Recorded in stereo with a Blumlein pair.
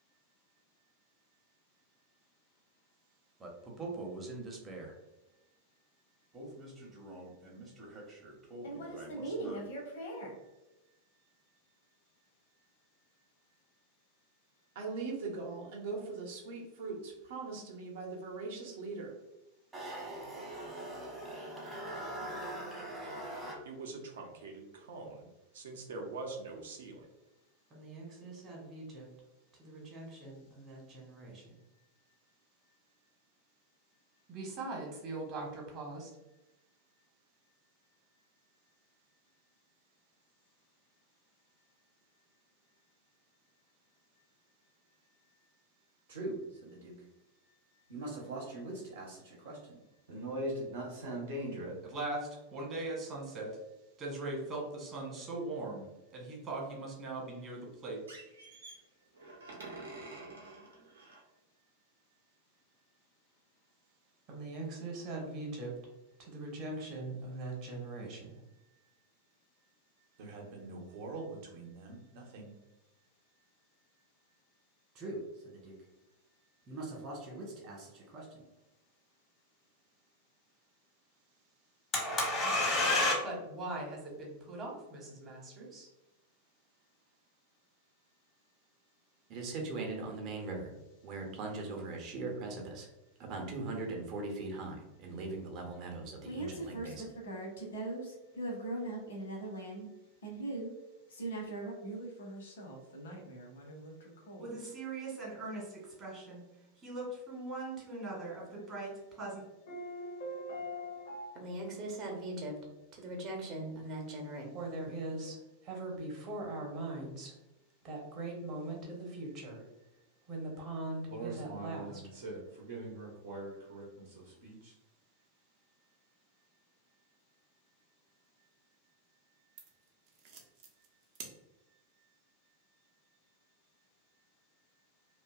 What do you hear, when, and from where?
3.4 s a man speaking: 20° right, 0.7 m
6.3 s a man speaking: 20° right, 0.7 m
8.6 s a woman speaking: 55° left, 0.7 m
14.8 s a woman speaking: 55° right, 0.7 m
19.7 s a zipper: 10° right, 0.8 m
23.6 s a man speaking: 60° right, 0.6 m
27.7 s a woman speaking: 25° right, 0.9 m
34.3 s a woman speaking: 35° right, 1.0 m
46.1 s a man speaking: 70° right, 0.8 m
50.1 s a man speaking: 55° right, 0.8 m
51.8 s a man speaking: 30° right, 1.0 m
58.1 s a squeak: 70° right, 0.6 m
64.3 s a woman speaking: 40° right, 0.9 m
70.2 s a man speaking: 50° right, 0.7 m
75.0 s a man speaking: 30° right, 1.1 m
81.9 s a blender: 25° left, 0.6 m
83.2 s a woman speaking: 25° right, 0.9 m
89.3 s a man speaking: 40° right, 0.7 m
96.2 s a woman speaking: 65° left, 0.8 m
101.8 s a woman speaking: 60° left, 0.7 m
104.4 s a woman speaking: 25° right, 1.0 m
109.7 s a piano: 60° left, 0.6 m
111.3 s a woman speaking: 40° right, 0.8 m
114.5 s a woman speaking: 40° right, 0.9 m
121.1 s a man speaking: 65° right, 0.7 m
129.6 s scissors: 45° right, 0.5 m